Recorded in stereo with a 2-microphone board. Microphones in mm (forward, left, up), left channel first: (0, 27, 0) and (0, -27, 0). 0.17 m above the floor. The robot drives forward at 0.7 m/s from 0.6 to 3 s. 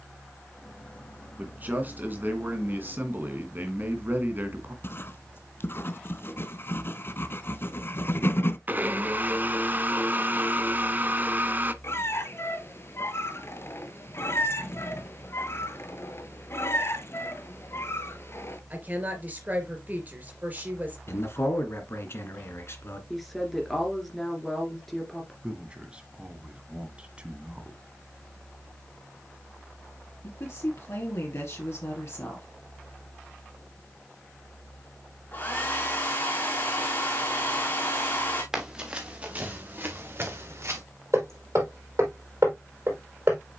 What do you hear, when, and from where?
1.4 s a man speaking: 35° right (ahead or behind), 2.5 m; by 4.7 s 40° right (ahead or behind), 2 m
4.8 s writing: 50° left (ahead or behind), 0.7 m
8.7 s a blender: 35° right (ahead or behind), 0.6 m
11.8 s a squeak: 55° left (ahead or behind), 0.9 m
18.7 s a woman speaking: 35° right (ahead or behind), 3 m
21.1 s a man speaking: 55° left (ahead or behind), 1.7 m
23.1 s a woman speaking: 5° left (ahead or behind), 2.5 m
25.4 s a man speaking: 20° right (ahead or behind), 1.5 m
30.2 s a woman speaking: 60° left (ahead or behind), 4 m
35.3 s a hair dryer: 40° left (ahead or behind), 3.5 m
38.5 s running footsteps: 15° right (ahead or behind), 3 m; by 40.8 s 60° right (ahead or behind), 3 m
41.1 s hammering: 60° right (ahead or behind), 4.5 m